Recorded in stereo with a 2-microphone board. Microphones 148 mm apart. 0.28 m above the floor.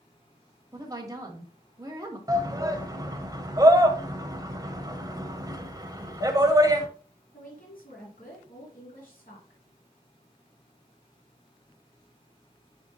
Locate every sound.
0.7 s a woman speaking: 25° right (ahead or behind), 1.5 m
2.3 s a shout: 25° right (ahead or behind), 1.2 m
7.3 s a woman speaking: 70° left (ahead or behind), 3 m